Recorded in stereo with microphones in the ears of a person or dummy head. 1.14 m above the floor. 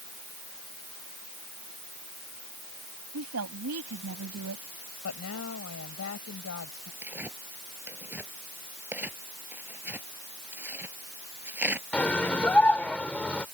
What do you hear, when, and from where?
3.1 s a woman speaking: 80° right
5.0 s a woman speaking: 80° left
7.0 s tearing paper: 10° right (ahead or behind)
11.9 s a scream: 10° left (ahead or behind)